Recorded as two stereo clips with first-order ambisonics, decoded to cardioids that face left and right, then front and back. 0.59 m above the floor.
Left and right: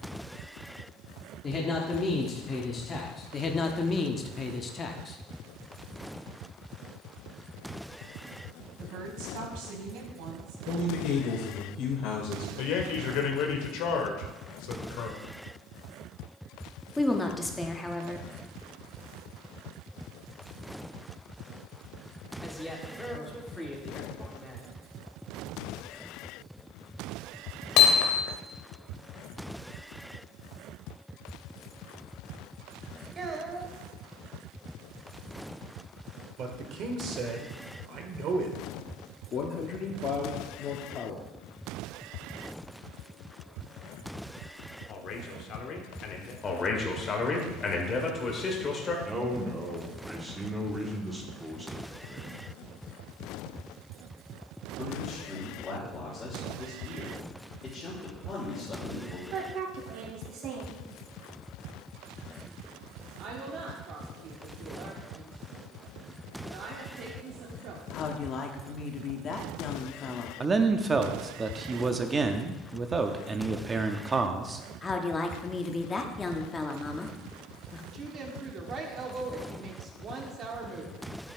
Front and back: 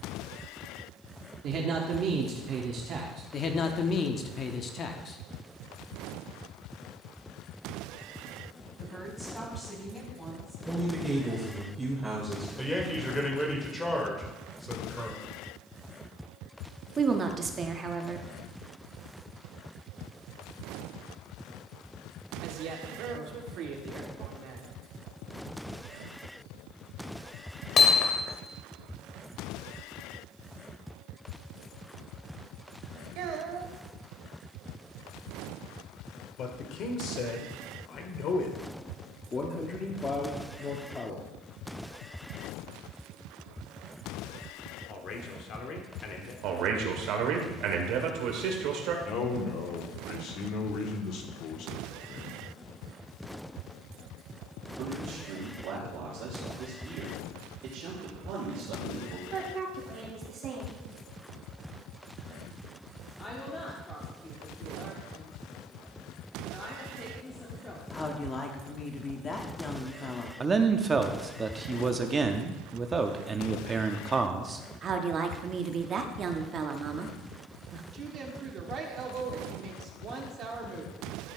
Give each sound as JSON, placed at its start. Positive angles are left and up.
{"t": 1.4, "sound": "a man speaking", "azimuth_deg": 150, "distance_m": 1.2}
{"t": 3.3, "sound": "a man speaking", "azimuth_deg": 40, "distance_m": 0.8}
{"t": 8.8, "sound": "a woman speaking", "azimuth_deg": -90, "distance_m": 3.0}
{"t": 10.7, "sound": "a man speaking", "azimuth_deg": 95, "distance_m": 2.0}
{"t": 12.6, "sound": "a man speaking", "azimuth_deg": 85, "distance_m": 1.7}
{"t": 17.0, "sound": "a woman speaking", "azimuth_deg": 160, "distance_m": 0.8}
{"t": 22.4, "sound": "a woman speaking", "azimuth_deg": 175, "distance_m": 1.6}
{"t": 27.8, "sound": "hammering", "azimuth_deg": 65, "distance_m": 0.8}
{"t": 33.1, "sound": "a child speaking", "azimuth_deg": -160, "distance_m": 1.3}
{"t": 36.4, "sound": "a man speaking", "azimuth_deg": -45, "distance_m": 1.6}
{"t": 39.3, "sound": "a man speaking", "azimuth_deg": 65, "distance_m": 0.9}
{"t": 44.9, "sound": "a man speaking", "azimuth_deg": 45, "distance_m": 1.3}
{"t": 46.4, "sound": "a man speaking", "azimuth_deg": 155, "distance_m": 1.9}
{"t": 49.0, "sound": "a man speaking", "azimuth_deg": -15, "distance_m": 1.6}
{"t": 54.8, "sound": "a man speaking", "azimuth_deg": 160, "distance_m": 3.0}
{"t": 59.3, "sound": "a woman speaking", "azimuth_deg": -125, "distance_m": 3.5}
{"t": 63.2, "sound": "a woman speaking", "azimuth_deg": -65, "distance_m": 1.2}
{"t": 67.9, "sound": "a woman speaking", "azimuth_deg": 60, "distance_m": 1.0}
{"t": 70.4, "sound": "a man speaking", "azimuth_deg": -140, "distance_m": 0.6}
{"t": 74.8, "sound": "a woman speaking", "azimuth_deg": 155, "distance_m": 0.8}
{"t": 77.9, "sound": "a woman speaking", "azimuth_deg": -140, "distance_m": 1.5}